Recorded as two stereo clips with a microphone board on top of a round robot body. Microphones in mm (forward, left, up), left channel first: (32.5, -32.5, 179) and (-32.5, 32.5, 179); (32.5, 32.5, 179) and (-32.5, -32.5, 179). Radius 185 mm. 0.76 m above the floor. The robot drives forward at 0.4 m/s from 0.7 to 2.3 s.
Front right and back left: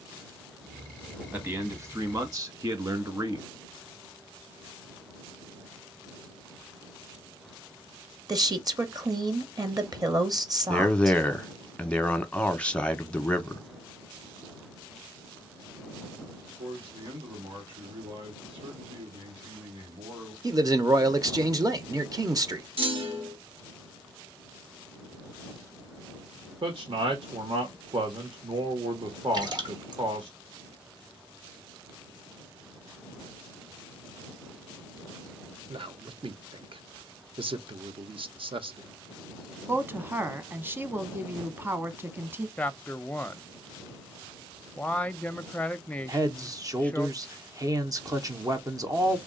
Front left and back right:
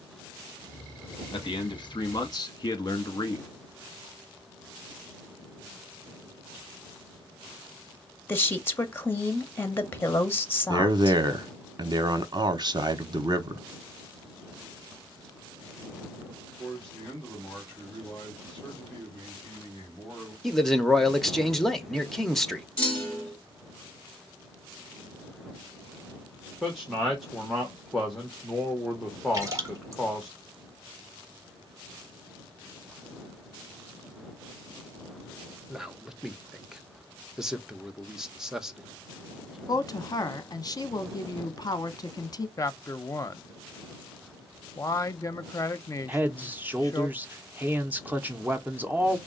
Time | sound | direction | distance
1.3 | a man speaking | 65° left | 1.2 m
8.3 | a woman speaking | 105° left | 1.0 m
10.7 | a man speaking | 120° right | 0.8 m
16.6 | a man speaking | 125° left | 2.5 m
20.4 | a man speaking | 130° left | 1.0 m
22.8 | a clunk | 120° left | 2.5 m
26.6 | a man speaking | 135° left | 1.2 m
29.3 | a splash | 170° left | 1.6 m
35.7 | a man speaking | 140° left | 0.7 m
39.7 | a woman speaking | 75° left | 0.9 m
42.6 | a man speaking | 25° left | 0.6 m
46.1 | a man speaking | 165° left | 0.9 m